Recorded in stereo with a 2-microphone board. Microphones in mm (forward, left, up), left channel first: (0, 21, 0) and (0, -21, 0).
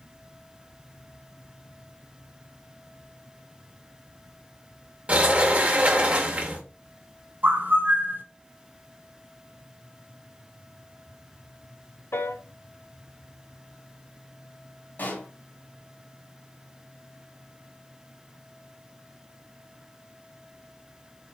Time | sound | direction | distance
5.1 | a sliding door | 30° right (ahead or behind) | 0.8 m
7.4 | a bird | 45° right (ahead or behind) | 0.8 m
12.1 | a piano | 65° left (ahead or behind) | 0.7 m
15.0 | a pop | 50° left (ahead or behind) | 1.6 m